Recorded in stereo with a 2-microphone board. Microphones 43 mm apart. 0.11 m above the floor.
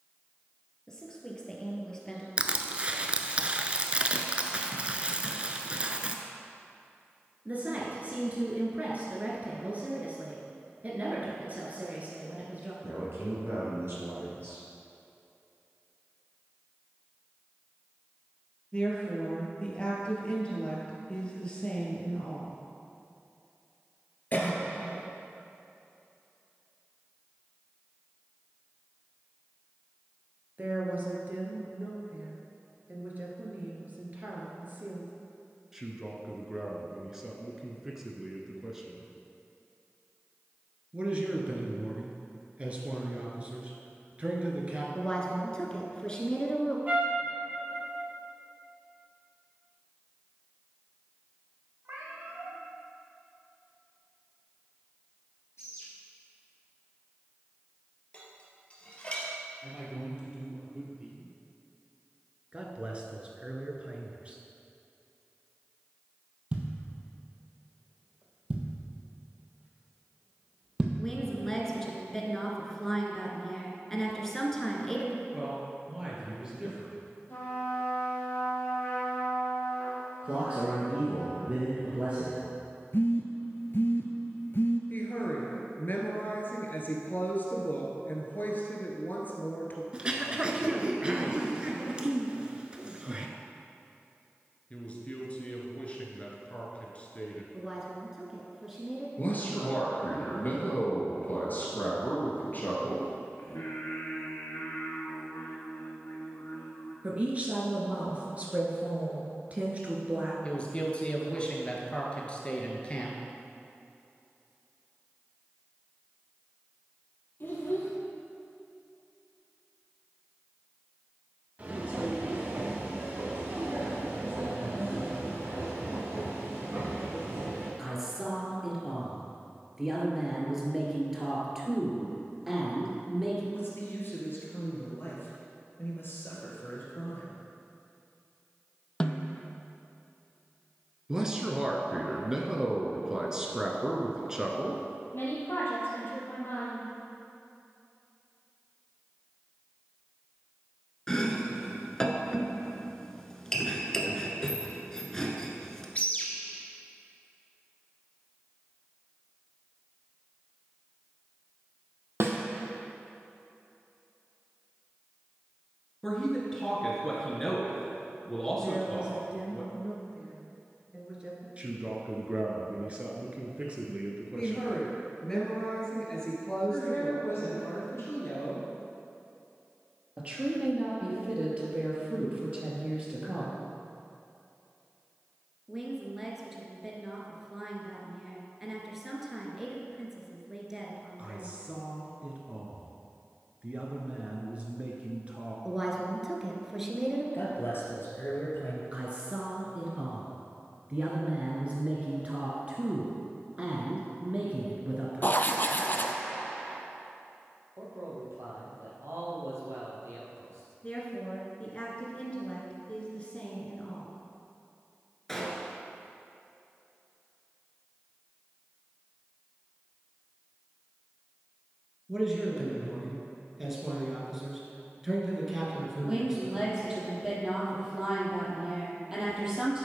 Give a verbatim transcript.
The six weeks they annually spent on the sight seemed to impress the rectangle seriously. It never took itself seriously when it was dropped. There were two permanent wagons. Therefore, the active intellect is the same in all. There was a dim nowhere in which Eponine was entirely concealed. She dropped to the ground and he sat looking fixedly at the questioner. What is your opinion, Morgan? Asked one of the officers. Turning to the captain. The wise woman took it, for she made it a rule. Am I going to do a good deed? God bless those earlier pioneers. Wings and legs which had been bitten off were flying about in the air, and after some time, eight of them. Well, my view was different. Flocks are unevil, women blessed. He hurried, memorizing as he closed the book and hoisted it once more to. He was guilty of wishing that Park had stayed. The wise woman took it, for she made it. Bless your heart, reader. No, replied Scrapper with a chuckle. From each side of the mouth spread foam, tinged with black. He was guilty of wishing that Park had stayed in camp. The other man was making talk too, and making. What's the use of his coming to life when he must suffer for his crime? Bless your heart, reader. No, replied Scrapper with a chuckle. Many projects entered my mind. For he that talketh what he knoweth will also there talk what no She dropped to the ground and he sat looking fixedly at the question. He hurried, memorizing as he closed the book. Was an artificial yellow. A tree may not be fitted to bear fruit for ten years to come. Wings and legs which had been bitten off were flying about in the air, and after some time eight of the princesses lay dead on the ground. I saw it all. The other man was making talk. The wise woman took it, for she made it. God bless those earlier pioneers. I saw it all. The other man was making talk too, and making it with a Corporal replied that all was well at the outpost. Therefore, the active intellect is the same in all. What is your opinion, Morgan? Asked one of the officers. Turning to the captain of whom. Wings and legs which had been bitten off were flying about in the air, and after some time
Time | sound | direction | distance
0.9 | a woman speaking | 15° left (ahead or behind) | 1.9 m
2.4 | crushing | 25° right (ahead or behind) | 0.6 m
7.5 | a woman speaking | 35° right (ahead or behind) | 1.3 m
12.8 | a man speaking | 55° right (ahead or behind) | 3 m
18.7 | a woman speaking | 25° left (ahead or behind) | 2 m
24.3 | a cough | 35° left (ahead or behind) | 2.5 m
30.6 | a woman speaking | 40° right (ahead or behind) | 1.9 m
35.7 | a man speaking | 10° right (ahead or behind) | 1.1 m
40.9 | a man speaking | 30° right (ahead or behind) | 1.4 m
45.0 | a woman speaking | 20° left (ahead or behind) | 1.2 m
46.9 | a trumpet | 35° right (ahead or behind) | 2.5 m
51.9 | a cat meowing | 50° right (ahead or behind) | 3 m
55.6 | a bird | 75° left (ahead or behind) | 3.5 m
58.1 | dishes clattering | 25° left (ahead or behind) | 1.8 m
59.6 | a man speaking | 20° right (ahead or behind) | 2.5 m
62.5 | a man speaking | 25° right (ahead or behind) | 1.2 m
66.5 | a thud | 30° right (ahead or behind) | 1.5 m
71.0 | a woman speaking | 10° left (ahead or behind) | 1.5 m
75.3 | a man speaking | 20° right (ahead or behind) | 2.5 m
77.3 | a trumpet | 65° left (ahead or behind) | 3 m
80.2 | a man speaking | 30° right (ahead or behind) | 2 m
82.9 | a phone buzzing | 55° left (ahead or behind) | 0.8 m
84.9 | a woman speaking | 45° left (ahead or behind) | 1.4 m
89.9 | throat clearing | 25° right (ahead or behind) | 0.9 m
94.7 | a man speaking | 30° left (ahead or behind) | 1.4 m
97.5 | a woman speaking | 10° right (ahead or behind) | 1.2 m
99.2 | a man speaking | 40° left (ahead or behind) | 2 m
103.4 | singing | 65° left (ahead or behind) | 1.9 m
107.0 | a woman speaking | 30° right (ahead or behind) | 1.5 m
110.4 | a man speaking | 25° left (ahead or behind) | 1.4 m
117.4 | a child speaking | 50° left (ahead or behind) | 2.0 m
121.6 | footsteps | 35° right (ahead or behind) | 1.6 m
127.8 | a man speaking | 10° right (ahead or behind) | 2 m
133.5 | a man speaking | 50° left (ahead or behind) | 2.5 m
139.0 | a snare drum | 20° left (ahead or behind) | 0.6 m
141.1 | a man speaking | 15° right (ahead or behind) | 1.1 m
145.1 | a woman speaking | 55° left (ahead or behind) | 3 m
151.1 | chopping | 10° left (ahead or behind) | 1.1 m
155.9 | a bird | 30° left (ahead or behind) | 1.1 m
162.2 | a snare drum | 65° right (ahead or behind) | 1.1 m
166.0 | a man speaking | 5° left (ahead or behind) | 1.5 m
168.6 | a woman speaking | 20° right (ahead or behind) | 2 m
171.6 | a man speaking | 30° right (ahead or behind) | 1.3 m
174.4 | a woman speaking | 15° left (ahead or behind) | 2.5 m
176.7 | a woman speaking | 65° left (ahead or behind) | 3 m
180.2 | a woman speaking | 30° right (ahead or behind) | 2.5 m
185.7 | a woman speaking | 10° right (ahead or behind) | 1.7 m
191.2 | a man speaking | 30° right (ahead or behind) | 1.3 m
195.7 | a woman speaking | 10° right (ahead or behind) | 1.3 m
197.3 | a man speaking | 55° left (ahead or behind) | 1.9 m
198.9 | a man speaking | 30° right (ahead or behind) | 1.3 m
205.2 | writing | 45° left (ahead or behind) | 0.6 m
207.8 | a man speaking | 65° right (ahead or behind) | 2.5 m
210.8 | a woman speaking | 25° left (ahead or behind) | 1.6 m
215.3 | a gunshot | 5° left (ahead or behind) | 1.1 m
222.1 | a man speaking | 10° right (ahead or behind) | 1.9 m
226.0 | a woman speaking | 15° right (ahead or behind) | 3 m